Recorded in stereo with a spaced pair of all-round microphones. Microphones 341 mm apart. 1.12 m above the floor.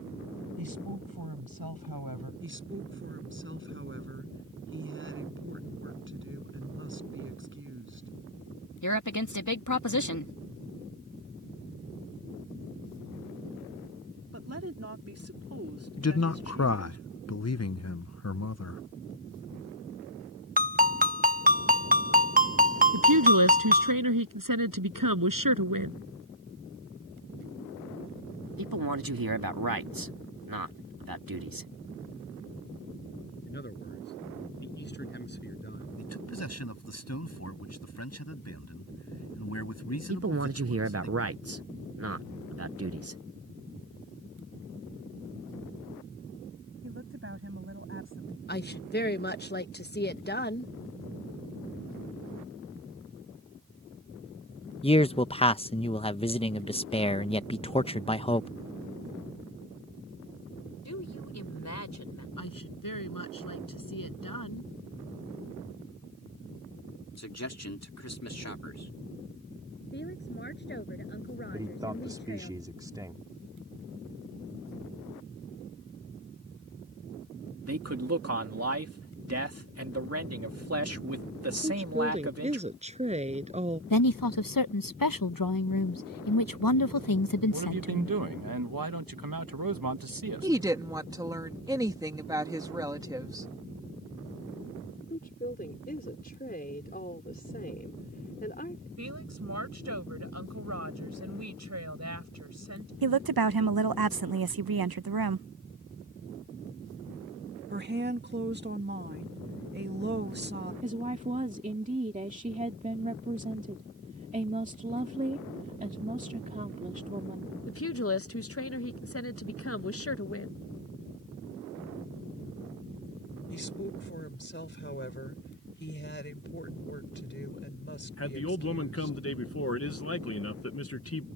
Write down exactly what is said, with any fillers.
He spoke for himself, however. He spoke for himself, however. He had important work to do and must be excused. You're up against a big proposition. But let it not be supposed... Did not cry, believing him her mother. The pugilist whose trainer he consented to become was sure to win. People wanted you here about rights, not about duties. In other words, the Eastern Hemisphere died. They took possession of the stone fort which the French had abandoned, and where with reasonable... People wanted you here about rights, not about duties. He looked about him a little absently. I should very much like to see it done. Years will pass, and you will have visiting of despair, and yet be tortured by hope. Do you imagine that? I should very much like to see it done. Suggestion to Christmas shoppers. Felix marched over to Uncle Roger's. But he thought the species extinct. They could look on life, death, and the rending of flesh with the same lack of interest. Is a trade. Oh. Then he thought of certain special drawing rooms in which wonderful things had been sent to him. What have you been doing, and why don't you come out to Rosemont to see us? He didn't want to learn anything about his relatives. Coach building is a trade, all the same. And I... Felix marched over to Uncle Roger's, and we trailed after, sent... He looked about him a little absently as he re-entered the room. Her hand closed on mine, a low sob. His wife was, indeed, as she had been represented, a most lovely and most accomplished woman. The pugilist whose trainer he consented to become was sure to win. He spoke for himself, however. He had important work to do and must be excused. Had the old woman come the day before, it is likely enough that Mister T...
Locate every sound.
0.6 s a woman speaking: 85° right
2.4 s a woman speaking: 35° right (ahead or behind)
8.8 s a woman speaking: 55° left (ahead or behind)
14.3 s a woman speaking: 45° right (ahead or behind)
16.0 s a man speaking: 45° left (ahead or behind)
20.6 s a ringtone: 25° right (ahead or behind)
22.9 s a woman speaking: 65° right (ahead or behind)
28.6 s a man speaking: 75° right (ahead or behind)
33.5 s a man speaking: 30° left (ahead or behind)
36.0 s a man speaking: 45° left (ahead or behind)
40.1 s a man speaking: 45° right (ahead or behind)
46.8 s a woman speaking: 35° right (ahead or behind)
48.5 s a woman speaking: 30° left (ahead or behind)
54.8 s a man speaking: 15° left (ahead or behind)
60.9 s a woman speaking: 50° left (ahead or behind)
62.4 s a woman speaking: 70° left (ahead or behind)
67.2 s a man speaking: 45° left (ahead or behind)
69.9 s a woman speaking: 30° left (ahead or behind)
71.5 s a man speaking: 10° right (ahead or behind)
77.7 s a man speaking: 45° right (ahead or behind)
81.6 s a woman speaking: 20° right (ahead or behind)
83.9 s a woman speaking: 70° left (ahead or behind)
87.5 s a man speaking: 70° right (ahead or behind)
90.4 s a woman speaking: 10° right (ahead or behind)
95.1 s a woman speaking: 25° left (ahead or behind)
99.0 s a woman speaking: 50° right (ahead or behind)
103.0 s a woman speaking: 85° right
107.7 s a woman speaking: 30° right (ahead or behind)
110.8 s a woman speaking: 20° right (ahead or behind)
117.7 s a woman speaking: 40° left (ahead or behind)
123.5 s a woman speaking: 30° left (ahead or behind)
128.2 s a man speaking: 40° left (ahead or behind)